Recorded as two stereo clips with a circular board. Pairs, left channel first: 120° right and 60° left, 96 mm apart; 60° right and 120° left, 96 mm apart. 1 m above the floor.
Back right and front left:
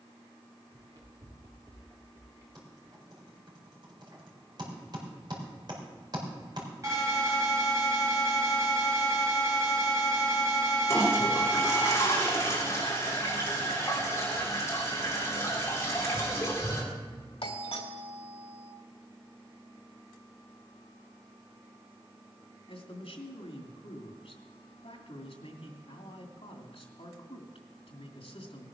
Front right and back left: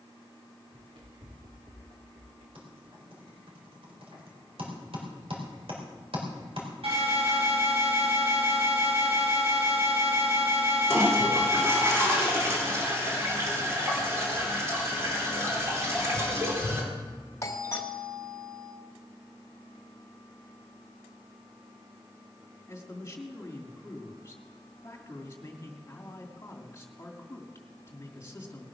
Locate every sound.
0.7 s running footsteps: 105° left, 3.5 m; by 2.5 s 115° left, 3 m
2.5 s typing on a keyboard: 105° left, 4 m
6.8 s an alarm: 115° left, 9 m
10.9 s a toilet flushing: straight behind, 3.5 m
17.4 s a doorbell: 115° right, 1.5 m
22.7 s a man speaking: 120° right, 2.5 m